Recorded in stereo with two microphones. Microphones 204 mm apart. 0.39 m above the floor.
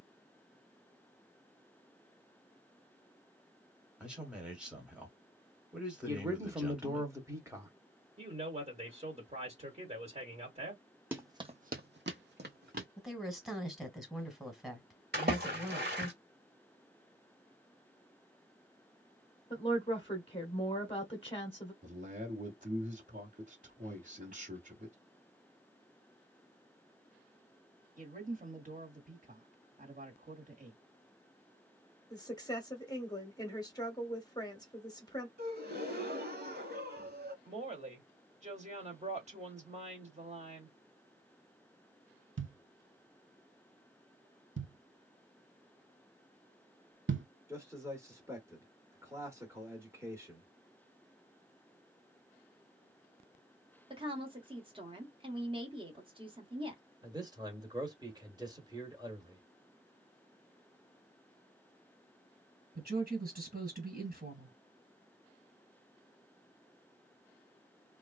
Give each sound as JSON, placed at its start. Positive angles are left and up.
{"t": 4.0, "sound": "a man speaking", "side_deg": -5, "distance_m": 1.0}
{"t": 6.1, "sound": "a man speaking", "side_deg": -15, "distance_m": 1.1}
{"t": 8.2, "sound": "a man speaking", "side_deg": -35, "distance_m": 1.2}
{"t": 11.1, "sound": "running footsteps", "side_deg": -10, "distance_m": 0.9}
{"t": 13.0, "sound": "a woman speaking", "side_deg": 0, "distance_m": 1.5}
{"t": 15.1, "sound": "a splash", "side_deg": -50, "distance_m": 1.6}
{"t": 19.5, "sound": "a woman speaking", "side_deg": 25, "distance_m": 1.0}
{"t": 21.8, "sound": "a man speaking", "side_deg": -45, "distance_m": 1.5}
{"t": 28.0, "sound": "a man speaking", "side_deg": -40, "distance_m": 1.7}
{"t": 32.1, "sound": "a woman speaking", "side_deg": 20, "distance_m": 1.0}
{"t": 35.4, "sound": "a gasp", "side_deg": -50, "distance_m": 1.1}
{"t": 37.5, "sound": "a woman speaking", "side_deg": -35, "distance_m": 1.7}
{"t": 42.4, "sound": "a thud", "side_deg": -70, "distance_m": 0.6}
{"t": 47.5, "sound": "a man speaking", "side_deg": -10, "distance_m": 1.3}
{"t": 53.9, "sound": "a woman speaking", "side_deg": -25, "distance_m": 1.3}
{"t": 57.0, "sound": "a man speaking", "side_deg": -20, "distance_m": 1.4}
{"t": 62.8, "sound": "a woman speaking", "side_deg": -45, "distance_m": 1.7}